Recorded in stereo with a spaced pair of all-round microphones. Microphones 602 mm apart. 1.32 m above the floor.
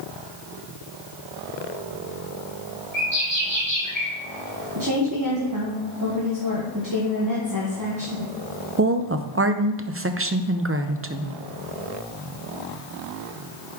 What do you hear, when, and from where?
2.9 s a bird: 45° right (ahead or behind), 2.5 m
4.8 s a woman speaking: 35° right (ahead or behind), 1.2 m
8.8 s a woman speaking: 25° right (ahead or behind), 0.5 m